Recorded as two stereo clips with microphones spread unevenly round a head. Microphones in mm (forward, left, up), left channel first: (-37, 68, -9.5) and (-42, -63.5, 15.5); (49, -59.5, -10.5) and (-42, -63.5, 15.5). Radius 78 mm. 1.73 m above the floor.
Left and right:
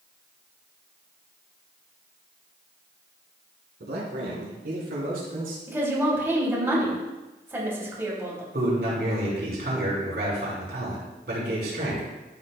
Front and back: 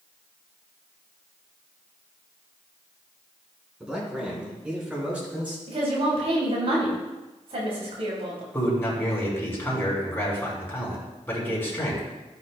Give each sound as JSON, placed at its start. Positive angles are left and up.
{"t": 3.8, "sound": "a man speaking", "azimuth_deg": -95, "distance_m": 4.5}
{"t": 5.7, "sound": "a woman speaking", "azimuth_deg": -165, "distance_m": 3.0}
{"t": 8.5, "sound": "a man speaking", "azimuth_deg": -65, "distance_m": 5.0}